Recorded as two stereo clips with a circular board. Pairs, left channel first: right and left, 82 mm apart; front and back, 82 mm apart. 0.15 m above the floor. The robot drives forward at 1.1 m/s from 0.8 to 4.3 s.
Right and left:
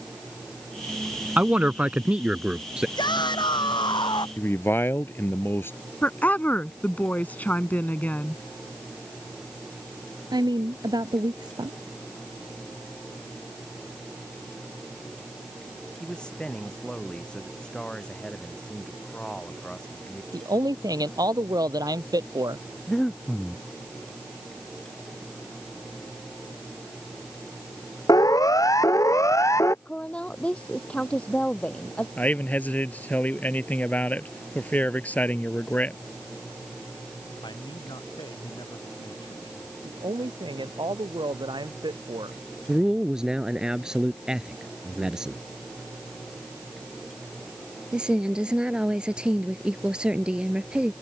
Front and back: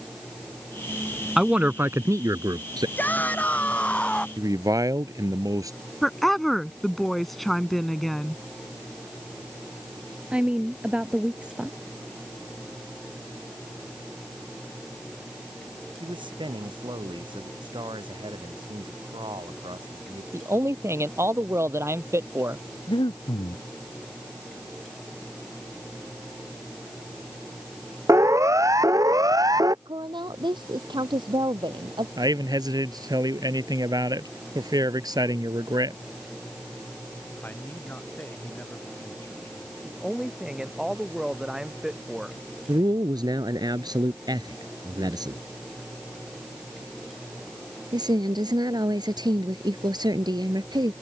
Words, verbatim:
I wonder if I could meet your group. He reviled in the most... Forever, the boys chimed in again. I mean, about the weak spot. He was spinning slowly so that the stars ahead of him seemed to crawl across the field. The only thing in all the world that I am fit for. hmm. Coronel, this is Countess Belvane. A I even hesitated to tell you anything about it for fear of exciting your regret. I need not say you never believed. The only thing in all the world that I am fit for. Rule was now an absolute ethic of medicine. This end is not always attained with equal certainty and rapidity.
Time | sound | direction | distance
1.4 | a man speaking | 105° left | ?
3.0 | a shout | 70° right | ?
4.4 | a man speaking | 145° right | ?
6.0 | a woman speaking | 85° right | ?
10.3 | a woman speaking | 100° left | ?
16.0 | a man speaking | 170° right | ?
20.3 | a man speaking | 125° left | ?
22.9 | breathing | 5° right | ?
28.1 | a siren | 130° right | ?
29.9 | a woman speaking | 165° right | ?
32.2 | a man speaking | 160° right | ?
37.4 | a man speaking | 70° right | ?
39.8 | a man speaking | 95° left | ?
42.7 | a man speaking | 170° left | ?
47.9 | a woman speaking | 165° left | ?